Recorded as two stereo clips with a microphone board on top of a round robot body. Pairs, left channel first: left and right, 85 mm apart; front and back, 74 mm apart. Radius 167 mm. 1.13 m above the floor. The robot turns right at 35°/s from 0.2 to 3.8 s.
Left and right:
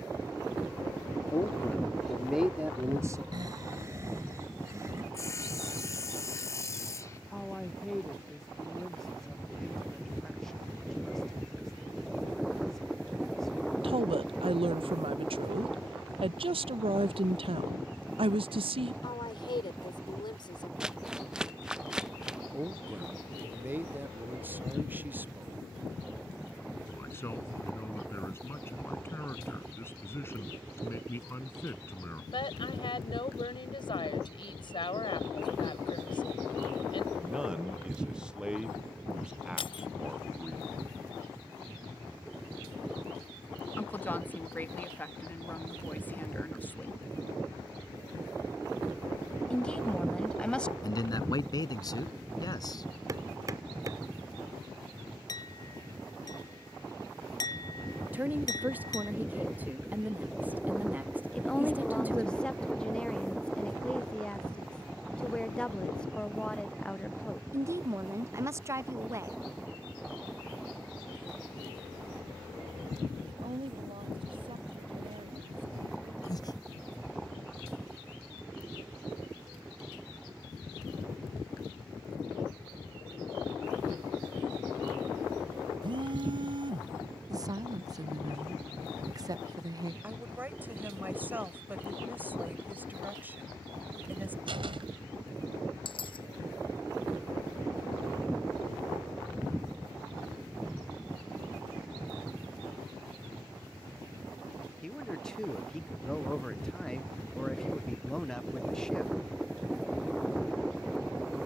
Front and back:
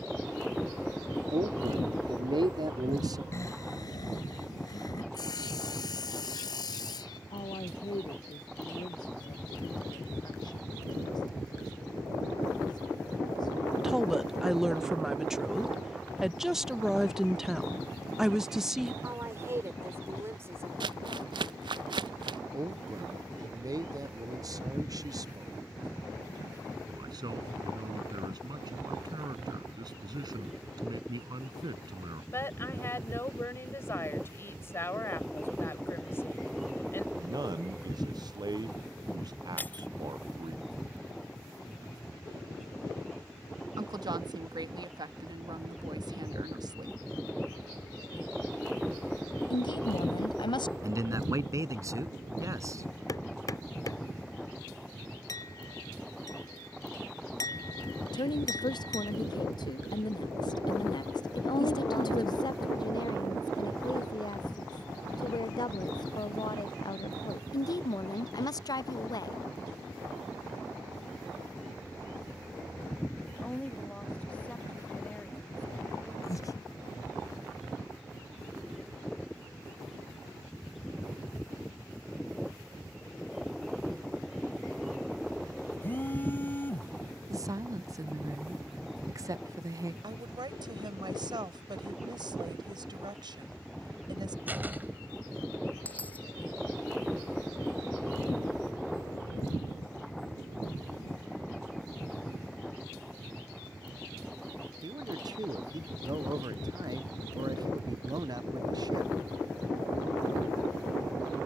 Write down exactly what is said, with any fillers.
that made that little sound. Oh, I hate it. Talbot, I learned from my betrothed, had just arrived in town. I was to see... Oh, I hate it. Those glimpses of... Oh, God. It made that little sound she spoke. Myself, I know that there is much in my character, disposition, to make me unfit to marry. But I had no burning desire to eat sour apples without courtesy. And none is a slave whose acts are free. Uncle John seemed greatly affected and wrung the boy's hand earnestly. Indeed, woman, I must... And in that white bathing suit? Yes. Turning the first corner he came to, and the next, and the next, it only stepped into the septuagenarians and ecclesiastics to wear doublets or wadded outer coat. Indeed, Mormon, I must drive you away. Only belongs to septuagenarians. Silence in the room, except for the hint. I would write to him myself, but would mislay his direction. It has He wondered too if he could go over time, or if he would be blown up with a ship.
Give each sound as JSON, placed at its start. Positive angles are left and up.
{"t": 1.3, "sound": "a man speaking", "azimuth_deg": 150}
{"t": 3.3, "sound": "snoring", "azimuth_deg": -50}
{"t": 5.1, "sound": "sawing", "azimuth_deg": 35}
{"t": 7.3, "sound": "a woman speaking", "azimuth_deg": 5}
{"t": 13.8, "sound": "a woman speaking", "azimuth_deg": -95}
{"t": 19.0, "sound": "a woman speaking", "azimuth_deg": 125}
{"t": 20.8, "sound": "crumpling", "azimuth_deg": -175}
{"t": 22.5, "sound": "a man speaking", "azimuth_deg": -155}
{"t": 26.9, "sound": "a man speaking", "azimuth_deg": 150}
{"t": 32.3, "sound": "a woman speaking", "azimuth_deg": 60}
{"t": 37.1, "sound": "a man speaking", "azimuth_deg": -170}
{"t": 39.6, "sound": "breaking glass", "azimuth_deg": 70}
{"t": 43.8, "sound": "a woman speaking", "azimuth_deg": 160}
{"t": 49.5, "sound": "a woman speaking", "azimuth_deg": 10}
{"t": 50.8, "sound": "a man speaking", "azimuth_deg": 135}
{"t": 53.1, "sound": "hammering", "azimuth_deg": -40}
{"t": 55.3, "sound": "a clink", "azimuth_deg": 45}
{"t": 58.1, "sound": "a woman speaking", "azimuth_deg": -20}
{"t": 61.3, "sound": "a woman speaking", "azimuth_deg": 10}
{"t": 67.5, "sound": "a woman speaking", "azimuth_deg": -30}
{"t": 73.3, "sound": "a woman speaking", "azimuth_deg": -70}
{"t": 76.2, "sound": "breathing", "azimuth_deg": 45}
{"t": 85.8, "sound": "a phone buzzing", "azimuth_deg": -65}
{"t": 87.3, "sound": "a woman speaking", "azimuth_deg": -135}
{"t": 90.0, "sound": "a woman speaking", "azimuth_deg": -160}
{"t": 94.5, "sound": "a door slam", "azimuth_deg": -115}
{"t": 95.8, "sound": "a dropped coin", "azimuth_deg": 70}
{"t": 104.8, "sound": "a man speaking", "azimuth_deg": 170}